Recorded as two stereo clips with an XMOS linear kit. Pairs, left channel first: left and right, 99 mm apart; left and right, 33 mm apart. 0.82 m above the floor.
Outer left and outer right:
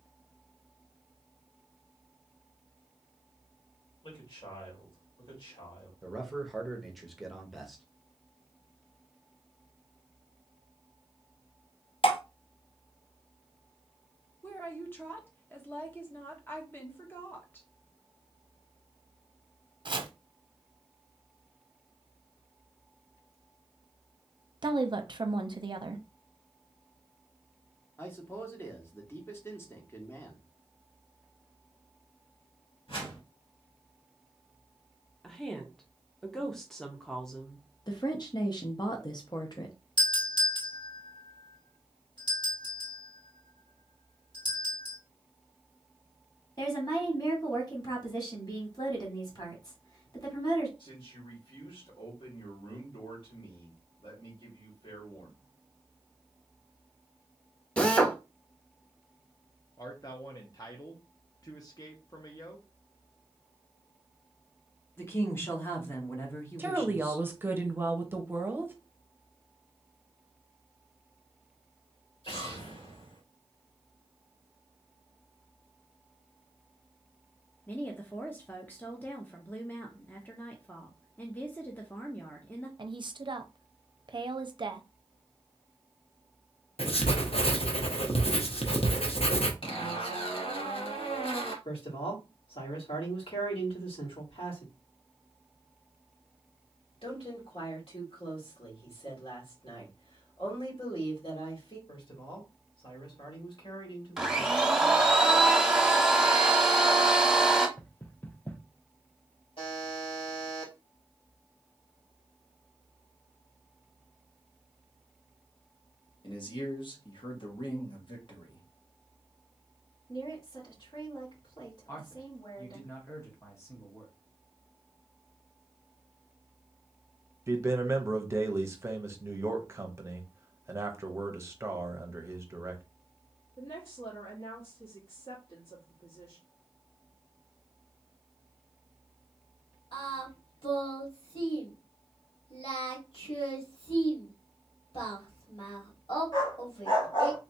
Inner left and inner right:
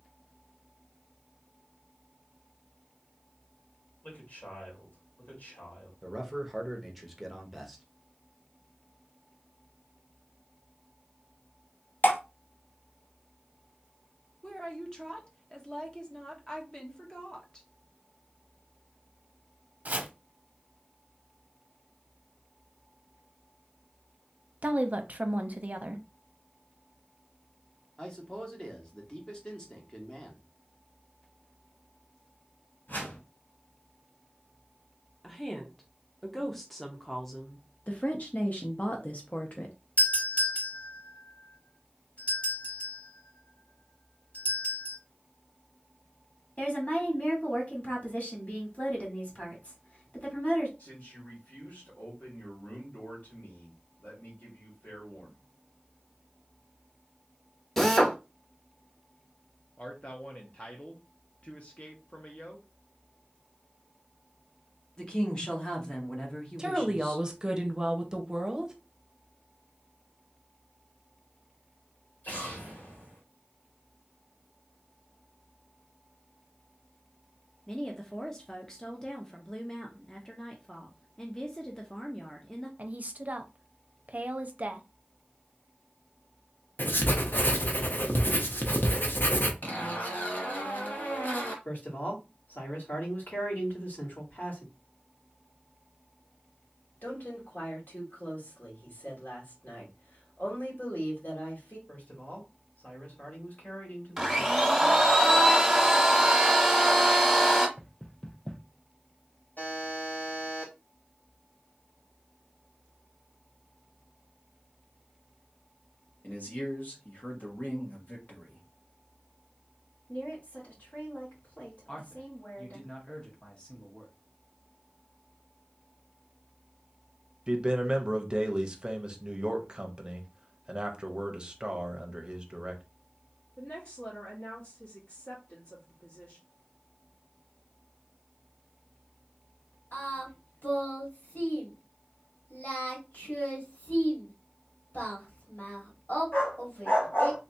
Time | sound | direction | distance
4.0 | a man speaking | 55° left (ahead or behind) | 2 m
6.0 | a man speaking | centre (ahead or behind) | 0.9 m
12.0 | dripping | 70° left (ahead or behind) | 0.6 m
14.4 | a woman speaking | 20° left (ahead or behind) | 0.9 m
19.9 | chopping | 50° right (ahead or behind) | 0.6 m
24.6 | a woman speaking | 50° right (ahead or behind) | 0.6 m
28.0 | a man speaking | 25° left (ahead or behind) | 1.1 m
32.9 | a whoosh | 70° left (ahead or behind) | 2.5 m
35.2 | a woman speaking | 5° left (ahead or behind) | 0.7 m
37.9 | a woman speaking | 45° left (ahead or behind) | 0.6 m
40.0 | a doorbell | 55° left (ahead or behind) | 3 m
46.6 | a woman speaking | 50° left (ahead or behind) | 1.7 m
50.8 | a man speaking | 55° left (ahead or behind) | 2 m
57.8 | a drill | 10° left (ahead or behind) | 0.7 m
59.8 | a man speaking | 40° left (ahead or behind) | 0.7 m
65.0 | a woman speaking | 25° left (ahead or behind) | 1.1 m
66.6 | a woman speaking | 20° right (ahead or behind) | 0.8 m
72.2 | an explosion | 75° left (ahead or behind) | 2.5 m
77.7 | a woman speaking | 20° left (ahead or behind) | 0.7 m
82.8 | a woman speaking | 55° right (ahead or behind) | 0.5 m
86.8 | writing | 80° left | 0.7 m
89.6 | a zipper | 70° left (ahead or behind) | 1.3 m
91.7 | a man speaking | 70° left (ahead or behind) | 2.5 m
97.0 | a woman speaking | 70° left (ahead or behind) | 2 m
101.9 | a man speaking | 55° left (ahead or behind) | 1.9 m
104.2 | a blender | 5° right (ahead or behind) | 1.0 m
107.8 | knocking | 20° left (ahead or behind) | 0.6 m
109.6 | a buzzer | 65° left (ahead or behind) | 2.5 m
116.2 | a man speaking | 55° left (ahead or behind) | 1.4 m
120.1 | a woman speaking | 55° left (ahead or behind) | 2.5 m
121.9 | a man speaking | 25° left (ahead or behind) | 1.2 m
127.5 | a man speaking | 30° right (ahead or behind) | 0.8 m
133.6 | a woman speaking | 55° left (ahead or behind) | 1.5 m
139.9 | singing | 65° left (ahead or behind) | 1.7 m
146.3 | a dog barking | 50° left (ahead or behind) | 1.7 m